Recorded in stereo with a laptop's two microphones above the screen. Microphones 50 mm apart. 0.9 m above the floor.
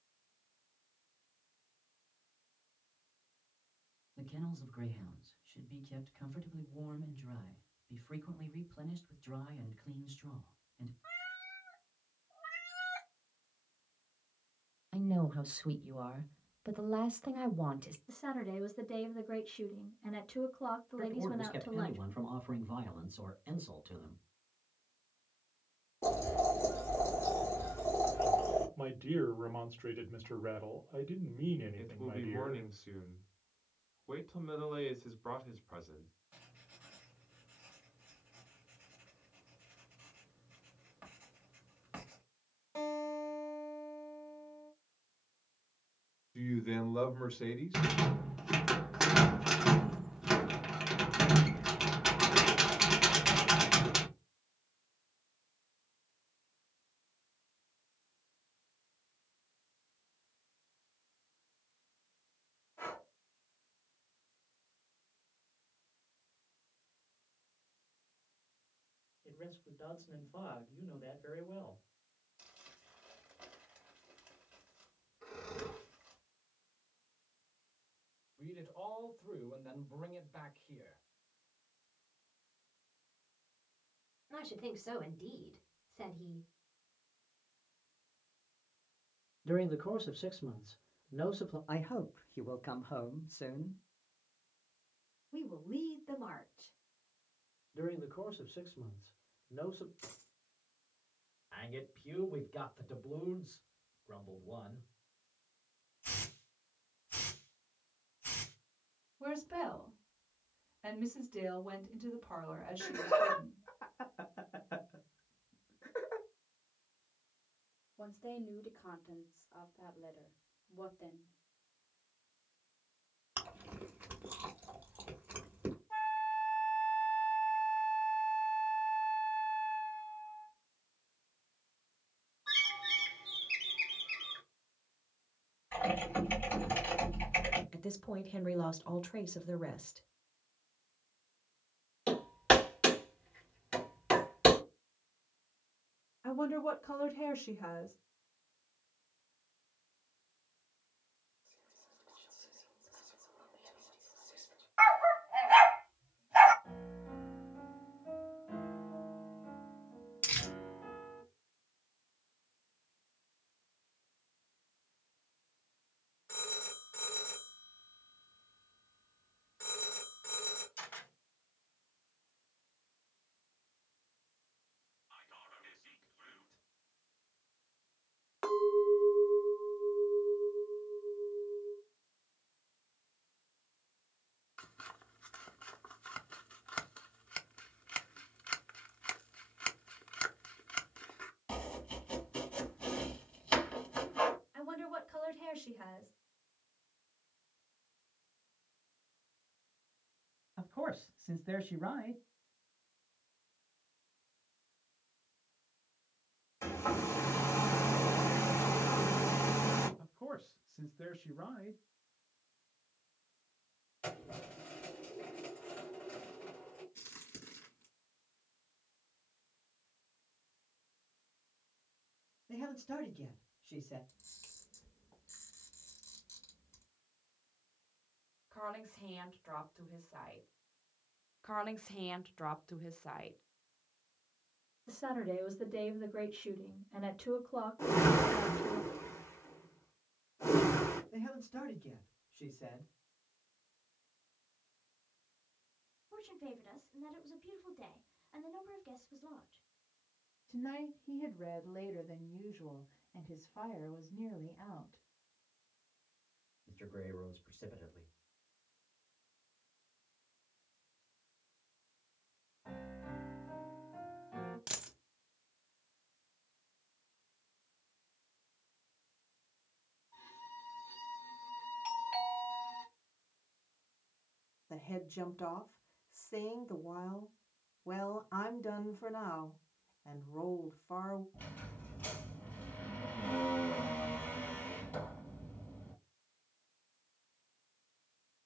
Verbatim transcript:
The kennels of greyhounds should be kept comfortably warm and dry, be frequently replenished with dry and clean straw, and I know how sweet you are, but the last thing I want is... The Saturday was the day of the great shooting, and at two o'clock the ladies went out to lunch. Kept anyone from offering violence or insult to them. My dear, remonstrated Mister Rattle, I didn't mean anything, my dear. It will be morning soon. Wait till Menelaus has brought his present. Do you then love Mercedes? It rests with Dodson and Fogg. You know that very well. Read it all through and then bring it back here. I should think so, indeed, said he. During the course of six months, no supply... I hope you will come home soon. We will lead the march. During the course of six months, no sup... Hang it, Pew, we've got the doubloons, grumbled one. Where's Belle? And Missus Dale went into the parlor as she was bidden. Once they knew the contents of that letter, what then? At this point, Henry lost all trace of the rest. I wonder what colored hair she has. I wonder what colored hair she has. Of course, since there she rides. Of course, since there she rides. They haven't started yet, she said. Carling's hand dropped to his side. Carling's hand dropped to his side. The Saturday was the day of the great shooting, and at two o'clock... They haven't started yet, she said. Fortune favored us in that it was a beautiful day, and the number of guests was large. Tonight he had read later than usual, and his fire was nearly out. Mister Grey rose precipitately. The head jumped off, saying the while, "Well, I'm done for now," and rolled far away.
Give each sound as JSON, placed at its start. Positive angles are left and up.
{"t": 4.2, "sound": "a man speaking", "side_deg": 0, "distance_m": 1.7}
{"t": 11.0, "sound": "a cat meowing", "side_deg": 80, "distance_m": 1.6}
{"t": 14.9, "sound": "a woman speaking", "side_deg": -25, "distance_m": 0.8}
{"t": 18.1, "sound": "a woman speaking", "side_deg": 10, "distance_m": 0.7}
{"t": 21.0, "sound": "a man speaking", "side_deg": -35, "distance_m": 1.1}
{"t": 26.0, "sound": "boiling", "side_deg": 65, "distance_m": 1.8}
{"t": 28.8, "sound": "a man speaking", "side_deg": -55, "distance_m": 0.8}
{"t": 31.8, "sound": "a man speaking", "side_deg": -10, "distance_m": 1.1}
{"t": 36.3, "sound": "writing", "side_deg": -35, "distance_m": 1.4}
{"t": 42.8, "sound": "a guitar", "side_deg": 70, "distance_m": 1.2}
{"t": 46.4, "sound": "a man speaking", "side_deg": 15, "distance_m": 0.8}
{"t": 47.7, "sound": "a rattle", "side_deg": -10, "distance_m": 0.5}
{"t": 62.8, "sound": "breathing", "side_deg": 55, "distance_m": 1.1}
{"t": 69.2, "sound": "a man speaking", "side_deg": 65, "distance_m": 1.8}
{"t": 72.4, "sound": "crumpling", "side_deg": -25, "distance_m": 1.6}
{"t": 75.2, "sound": "breathing", "side_deg": 10, "distance_m": 0.9}
{"t": 78.4, "sound": "a man speaking", "side_deg": -10, "distance_m": 1.5}
{"t": 84.3, "sound": "a woman speaking", "side_deg": -5, "distance_m": 1.6}
{"t": 89.5, "sound": "a man speaking", "side_deg": 10, "distance_m": 1.0}
{"t": 91.7, "sound": "a man speaking", "side_deg": 50, "distance_m": 0.6}
{"t": 95.3, "sound": "a woman speaking", "side_deg": 40, "distance_m": 1.4}
{"t": 97.7, "sound": "a man speaking", "side_deg": 65, "distance_m": 1.8}
{"t": 100.0, "sound": "a dropped coin", "side_deg": 55, "distance_m": 2.0}
{"t": 101.5, "sound": "a man speaking", "side_deg": 20, "distance_m": 1.6}
{"t": 106.0, "sound": "a hiss", "side_deg": 45, "distance_m": 2.5}
{"t": 109.2, "sound": "a woman speaking", "side_deg": -30, "distance_m": 1.6}
{"t": 112.8, "sound": "laughter", "side_deg": 60, "distance_m": 0.6}
{"t": 118.0, "sound": "a woman speaking", "side_deg": 65, "distance_m": 1.7}
{"t": 123.4, "sound": "chewing", "side_deg": -40, "distance_m": 1.1}
{"t": 125.9, "sound": "a flute", "side_deg": 30, "distance_m": 0.7}
{"t": 132.5, "sound": "a bird", "side_deg": 5, "distance_m": 1.5}
{"t": 135.7, "sound": "typing on a keyboard", "side_deg": 40, "distance_m": 2.5}
{"t": 137.7, "sound": "a woman speaking", "side_deg": 20, "distance_m": 0.9}
{"t": 142.1, "sound": "hammering", "side_deg": 25, "distance_m": 1.6}
{"t": 146.2, "sound": "a woman speaking", "side_deg": 60, "distance_m": 1.2}
{"t": 151.4, "sound": "whispering", "side_deg": -40, "distance_m": 1.0}
{"t": 154.8, "sound": "a dog barking", "side_deg": -30, "distance_m": 0.9}
{"t": 156.6, "sound": "a piano", "side_deg": 15, "distance_m": 1.0}
{"t": 160.2, "sound": "crumpling", "side_deg": 40, "distance_m": 1.3}
{"t": 166.3, "sound": "a phone ringing", "side_deg": 65, "distance_m": 2.0}
{"t": 170.8, "sound": "a camera shutter", "side_deg": 40, "distance_m": 2.0}
{"t": 175.1, "sound": "whispering", "side_deg": 10, "distance_m": 1.3}
{"t": 178.4, "sound": "a clink", "side_deg": 10, "distance_m": 0.6}
{"t": 184.6, "sound": "scissors", "side_deg": 25, "distance_m": 0.5}
{"t": 191.5, "sound": "chopping", "side_deg": 25, "distance_m": 0.9}
{"t": 194.5, "sound": "a woman speaking", "side_deg": -20, "distance_m": 1.6}
{"t": 200.6, "sound": "a man speaking", "side_deg": -40, "distance_m": 1.1}
{"t": 206.6, "sound": "a hair dryer", "side_deg": 80, "distance_m": 1.8}
{"t": 210.0, "sound": "a man speaking", "side_deg": 0, "distance_m": 0.5}
{"t": 214.0, "sound": "keys jangling", "side_deg": 30, "distance_m": 1.7}
{"t": 216.9, "sound": "a crack", "side_deg": 55, "distance_m": 2.0}
{"t": 222.5, "sound": "a man speaking", "side_deg": 15, "distance_m": 1.3}
{"t": 224.1, "sound": "a camera shutter", "side_deg": 65, "distance_m": 1.6}
{"t": 228.5, "sound": "a woman speaking", "side_deg": -25, "distance_m": 1.6}
{"t": 231.4, "sound": "a woman speaking", "side_deg": 15, "distance_m": 0.5}
{"t": 234.9, "sound": "a woman speaking", "side_deg": -15, "distance_m": 1.4}
{"t": 237.8, "sound": "a whoosh", "side_deg": 80, "distance_m": 1.3}
{"t": 241.1, "sound": "a man speaking", "side_deg": 40, "distance_m": 1.9}
{"t": 246.1, "sound": "a woman speaking", "side_deg": -5, "distance_m": 1.3}
{"t": 250.5, "sound": "a woman speaking", "side_deg": 70, "distance_m": 1.5}
{"t": 256.7, "sound": "a man speaking", "side_deg": 45, "distance_m": 1.9}
{"t": 262.6, "sound": "a piano", "side_deg": 15, "distance_m": 0.9}
{"t": 264.7, "sound": "a dropped coin", "side_deg": -15, "distance_m": 0.5}
{"t": 270.1, "sound": "a violin", "side_deg": 65, "distance_m": 2.0}
{"t": 271.9, "sound": "a doorbell", "side_deg": -25, "distance_m": 1.7}
{"t": 274.7, "sound": "a woman speaking", "side_deg": 55, "distance_m": 0.7}
{"t": 281.3, "sound": "a squeak", "side_deg": 40, "distance_m": 2.5}